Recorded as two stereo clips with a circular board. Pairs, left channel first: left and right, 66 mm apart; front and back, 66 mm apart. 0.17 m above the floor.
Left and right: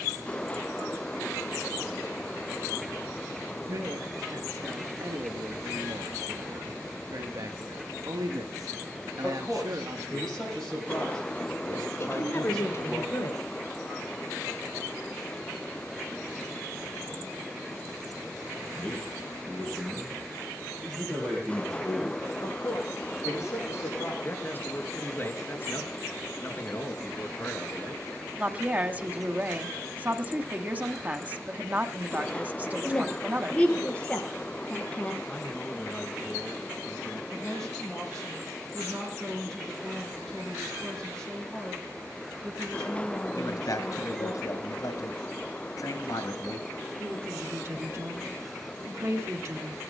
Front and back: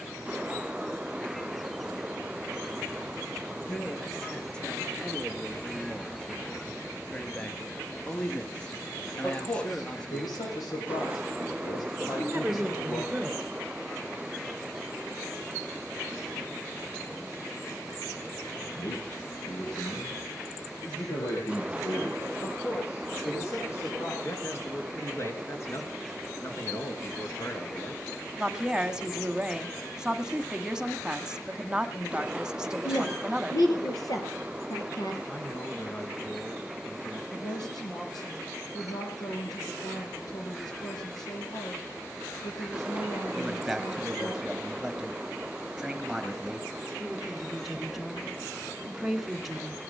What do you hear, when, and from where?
3.6 s a man speaking: 75° right, 2.5 m
9.2 s a man speaking: 5° left, 8.5 m
12.0 s a woman speaking: 95° left, 1.6 m
18.7 s a man speaking: 10° left, 5.5 m
22.4 s a man speaking: 45° left, 7.5 m
24.2 s a man speaking: 35° left, 2.5 m
28.4 s a woman speaking: 115° right, 1.1 m
32.9 s a woman speaking: 15° left, 3.5 m
35.3 s a man speaking: 25° left, 1.2 m
37.3 s a woman speaking: 5° left, 4.5 m
43.4 s a man speaking: 90° left, 2.5 m
47.0 s a woman speaking: 95° right, 2.0 m